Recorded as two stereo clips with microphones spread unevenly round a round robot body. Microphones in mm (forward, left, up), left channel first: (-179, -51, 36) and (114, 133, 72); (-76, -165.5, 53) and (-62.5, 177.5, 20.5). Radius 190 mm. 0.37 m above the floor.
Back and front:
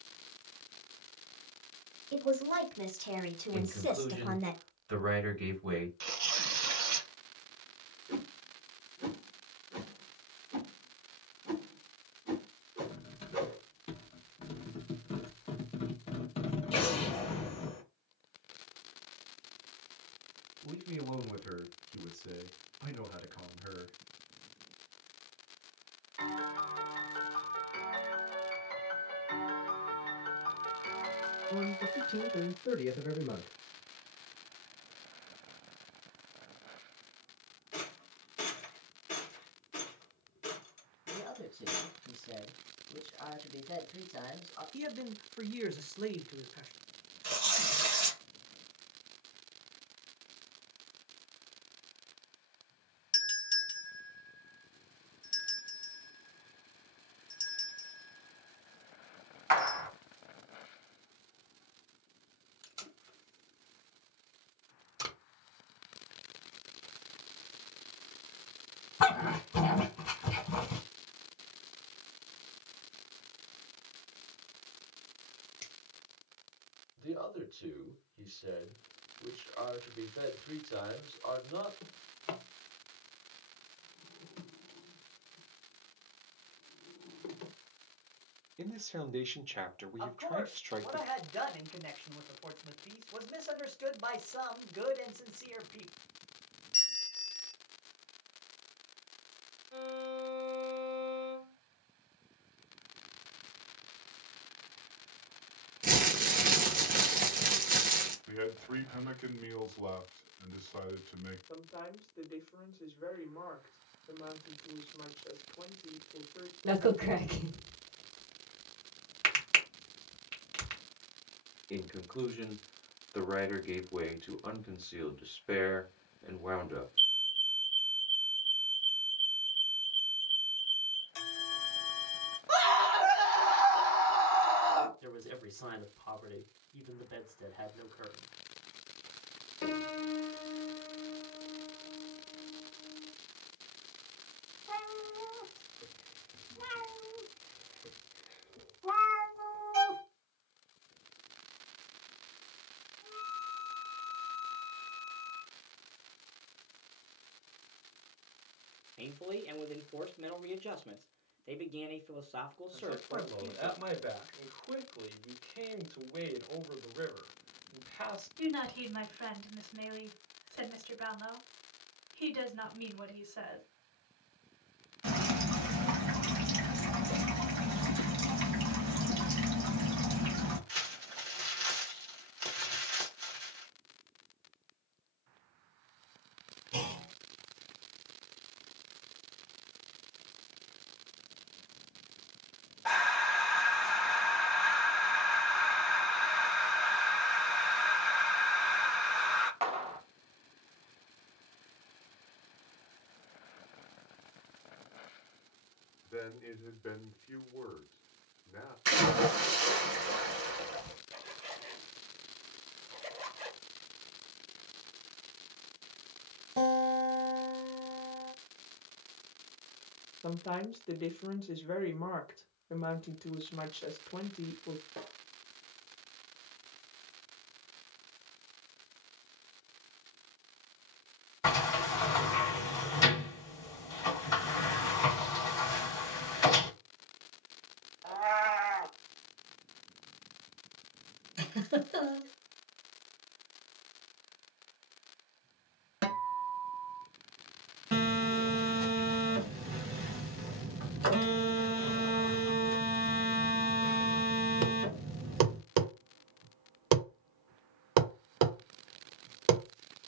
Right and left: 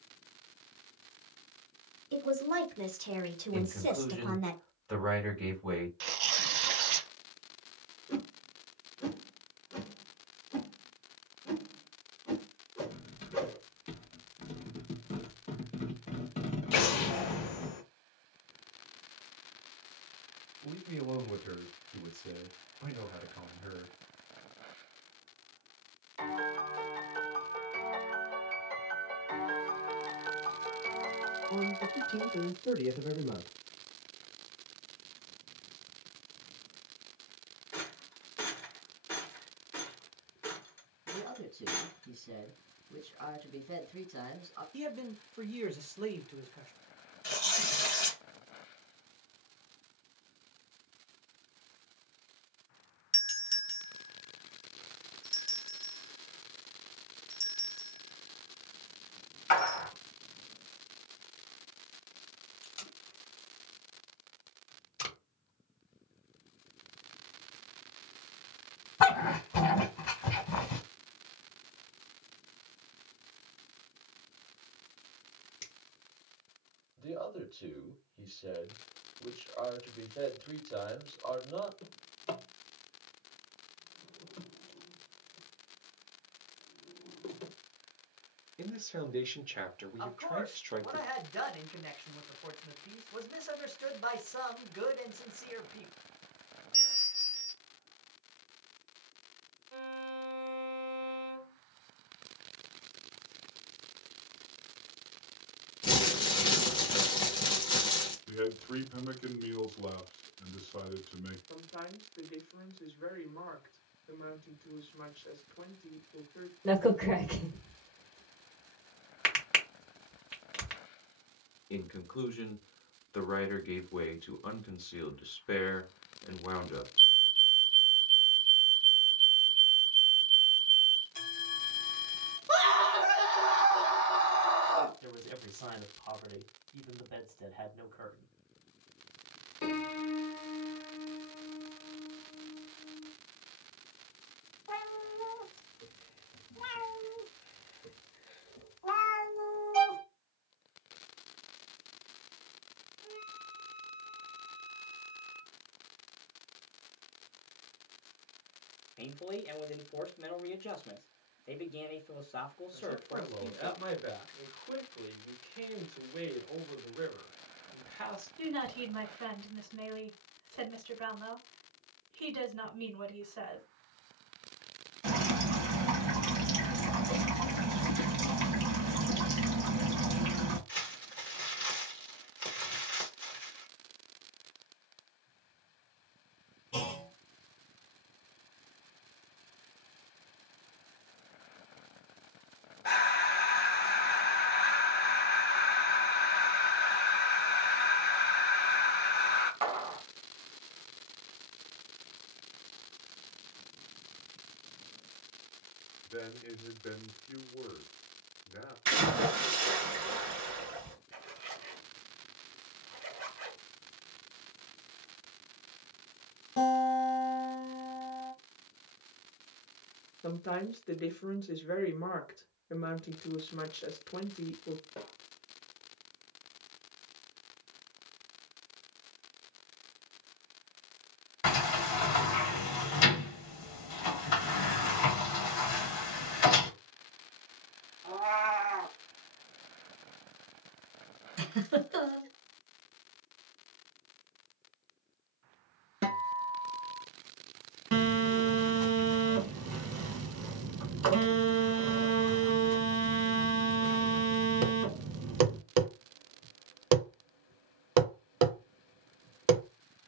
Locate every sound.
2.1 s a woman speaking: 35° left, 1.8 m; by 4.5 s 100° left, 1.3 m
3.5 s a man speaking: 5° left, 2 m
6.0 s tearing paper: 80° left, 0.6 m
8.1 s a whoosh: 5° right, 1.4 m
12.8 s cutlery clinking: 145° right, 0.6 m
16.7 s an explosion: 75° right, 0.5 m
20.6 s a man speaking: 25° left, 2.0 m
26.2 s a piano: 30° left, 1.9 m
31.5 s a man speaking: 170° right, 1.6 m
37.7 s a rattle: straight behind, 1.3 m
41.1 s a man speaking: 65° left, 2 m
44.7 s a man speaking: 70° left, 0.8 m
47.2 s tearing paper: 20° right, 0.9 m
53.1 s a doorbell: 170° left, 2.0 m
59.5 s a clap: 30° right, 1.4 m
62.6 s tape being pulled: 50° right, 0.9 m
69.0 s a dog barking: 95° right, 1.2 m
75.6 s a finger snap: 115° right, 1.1 m
77.0 s a man speaking: 15° left, 1.8 m
81.8 s a drawer: 170° right, 0.7 m
88.6 s a man speaking: 95° left, 0.8 m
90.0 s a man speaking: 95° left, 1.6 m
96.7 s a bell: 135° right, 0.6 m
99.7 s a violin: 85° left, 1.0 m
105.8 s crumpling: 20° right, 0.5 m
108.3 s a man speaking: 20° left, 1.4 m
111.5 s a woman speaking: 90° right, 1.5 m
116.7 s a crack: 5° left, 1.2 m
121.7 s a man speaking: 60° right, 0.9 m
127.0 s a fire alarm: 5° left, 2.5 m
131.2 s a bell: 160° right, 0.6 m
132.5 s a scream: 15° left, 1.5 m
135.0 s a man speaking: 60° left, 1.9 m
139.6 s a piano: 120° right, 0.8 m
144.7 s a cat meowing: 60° right, 0.6 m
149.7 s a violin: 10° left, 1.7 m
153.0 s a flute: 45° left, 1.9 m
159.0 s a man speaking: 35° right, 0.9 m
162.7 s a man speaking: 55° left, 1.7 m
168.4 s a woman speaking: 65° left, 2.0 m
175.0 s dripping: 80° left, 1.4 m
180.7 s crumpling: straight ahead, 1.4 m
186.7 s a clunk: 20° right, 0.8 m
192.8 s breathing: 75° right, 0.6 m
199.6 s a clap: 95° left, 0.7 m
206.1 s a man speaking: 90° right, 1.3 m
208.8 s a splash: 35° left, 1.3 m
211.1 s a zipper: 105° left, 1.2 m
216.6 s a guitar: 35° right, 0.7 m
220.2 s a woman speaking: 115° right, 1.1 m
225.0 s a snare drum: 15° right, 1.0 m
231.4 s a sliding door: 70° right, 0.9 m
238.0 s a cat meowing: 10° left, 0.7 m
241.4 s a giggle: 90° left, 1.4 m
246.0 s a guitar: 10° left, 0.8 m
247.9 s a phone buzzing: 95° left, 1.5 m
254.6 s a thud: 65° left, 0.7 m